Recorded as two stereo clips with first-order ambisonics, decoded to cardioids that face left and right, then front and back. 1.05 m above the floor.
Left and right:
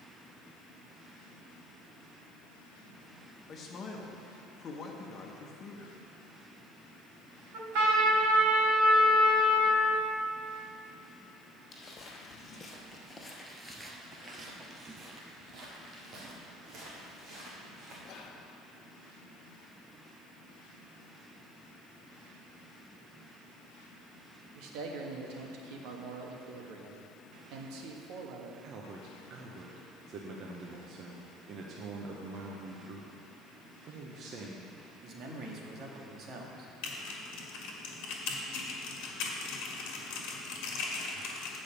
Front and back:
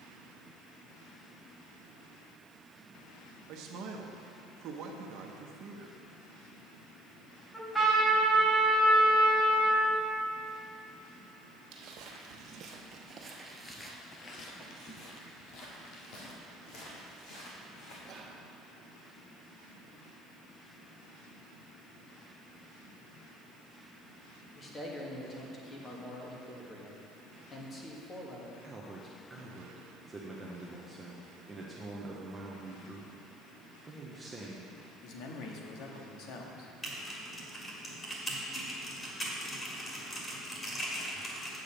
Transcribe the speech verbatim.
I smiled for what he got for food. We stagger in the attempt to keep our moral equilibrium and see four-level. Albert, Albert, said Madame de Morcerf in a tone of mild reproof. What are you saying? His memories present themselves.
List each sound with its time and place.
3.5 s a man speaking: 145° left, 1.1 m
7.5 s a trumpet: 80° right, 3.5 m
11.7 s footsteps: 150° left, 1.9 m; by 17.9 s 30° right, 3.5 m
18.0 s whispering: 130° left, 1.1 m
24.6 s a man speaking: 70° right, 1.4 m
28.6 s a man speaking: 110° right, 0.8 m
35.0 s a man speaking: 35° right, 1.4 m
36.8 s typing on a keyboard: 75° left, 1.6 m